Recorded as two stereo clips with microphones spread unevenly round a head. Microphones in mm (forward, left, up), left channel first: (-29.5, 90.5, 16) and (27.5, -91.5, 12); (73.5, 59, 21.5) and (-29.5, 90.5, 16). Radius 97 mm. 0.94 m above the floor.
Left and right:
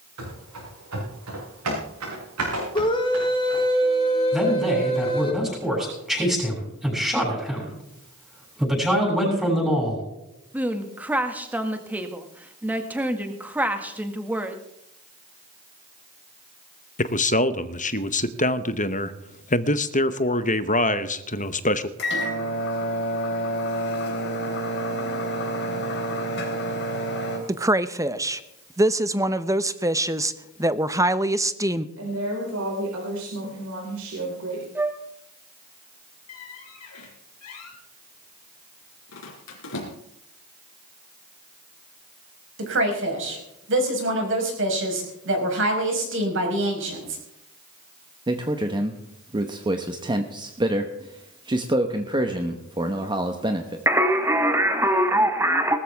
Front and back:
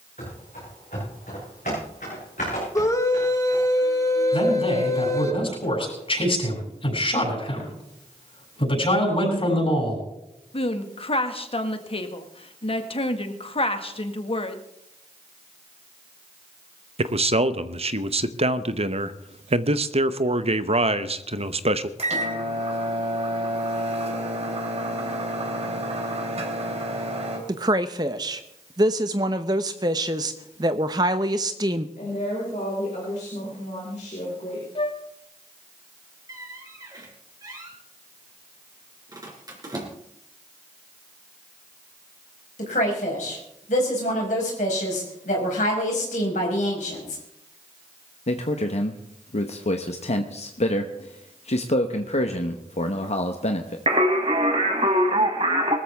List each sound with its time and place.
0.2 s running footsteps: 75° right, 7.5 m; by 3.7 s 60° right, 6 m
2.8 s a scream: 40° left, 4 m
4.3 s a man speaking: 15° left, 7 m
10.5 s a woman speaking: 10° left, 1.8 m
17.0 s a man speaking: 155° left, 0.8 m
22.0 s a microwave: 140° left, 3.5 m
27.5 s a woman speaking: 145° right, 0.7 m
32.0 s a woman speaking: 60° right, 4.5 m
34.8 s a flute: 10° left, 1.0 m
36.3 s a squeak: 105° left, 4 m
42.6 s a woman speaking: 45° right, 4.5 m
48.3 s a man speaking: 5° right, 1.1 m
53.9 s singing: 145° right, 1.1 m